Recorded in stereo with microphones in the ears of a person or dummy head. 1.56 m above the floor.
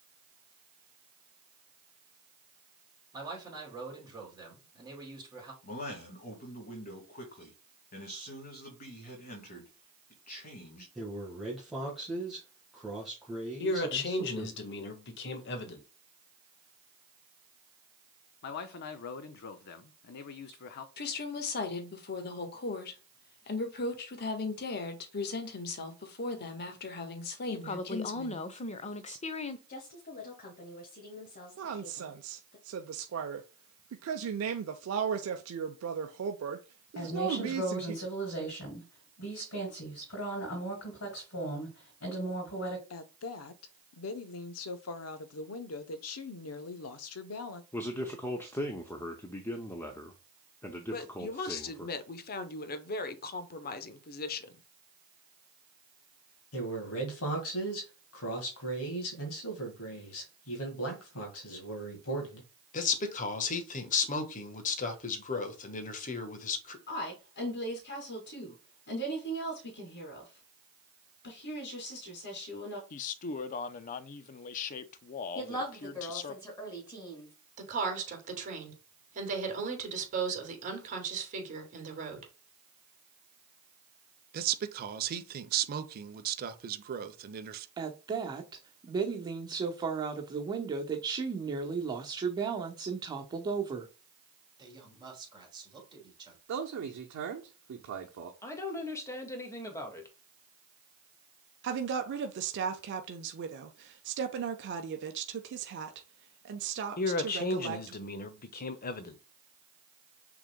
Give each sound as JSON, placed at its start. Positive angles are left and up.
{"t": 3.1, "sound": "a man speaking", "side_deg": -20, "distance_m": 2.5}
{"t": 5.6, "sound": "a man speaking", "side_deg": 50, "distance_m": 2.0}
{"t": 10.9, "sound": "a man speaking", "side_deg": 0, "distance_m": 1.6}
{"t": 13.6, "sound": "a man speaking", "side_deg": 65, "distance_m": 1.5}
{"t": 18.4, "sound": "a man speaking", "side_deg": 55, "distance_m": 0.8}
{"t": 21.0, "sound": "a woman speaking", "side_deg": 55, "distance_m": 1.4}
{"t": 27.5, "sound": "a woman speaking", "side_deg": 35, "distance_m": 0.7}
{"t": 29.7, "sound": "a woman speaking", "side_deg": 45, "distance_m": 1.4}
{"t": 31.6, "sound": "a woman speaking", "side_deg": -75, "distance_m": 0.6}
{"t": 37.0, "sound": "a woman speaking", "side_deg": 75, "distance_m": 3.5}
{"t": 42.9, "sound": "a woman speaking", "side_deg": 85, "distance_m": 0.8}
{"t": 47.7, "sound": "a man speaking", "side_deg": 15, "distance_m": 0.6}
{"t": 50.9, "sound": "a woman speaking", "side_deg": 50, "distance_m": 0.8}
{"t": 56.5, "sound": "a man speaking", "side_deg": 85, "distance_m": 1.9}
{"t": 62.7, "sound": "a man speaking", "side_deg": 45, "distance_m": 1.4}
{"t": 66.9, "sound": "a woman speaking", "side_deg": 65, "distance_m": 2.5}
{"t": 72.9, "sound": "a man speaking", "side_deg": 45, "distance_m": 0.7}
{"t": 75.3, "sound": "a woman speaking", "side_deg": 20, "distance_m": 2.5}
{"t": 77.6, "sound": "a woman speaking", "side_deg": -40, "distance_m": 2.5}
{"t": 84.3, "sound": "a man speaking", "side_deg": -50, "distance_m": 0.7}
{"t": 87.8, "sound": "a woman speaking", "side_deg": -20, "distance_m": 0.9}
{"t": 94.6, "sound": "a woman speaking", "side_deg": -20, "distance_m": 2.5}
{"t": 96.5, "sound": "a man speaking", "side_deg": -65, "distance_m": 0.8}
{"t": 98.4, "sound": "a woman speaking", "side_deg": 15, "distance_m": 1.6}
{"t": 101.6, "sound": "a woman speaking", "side_deg": -60, "distance_m": 0.8}
{"t": 107.0, "sound": "a man speaking", "side_deg": 45, "distance_m": 0.7}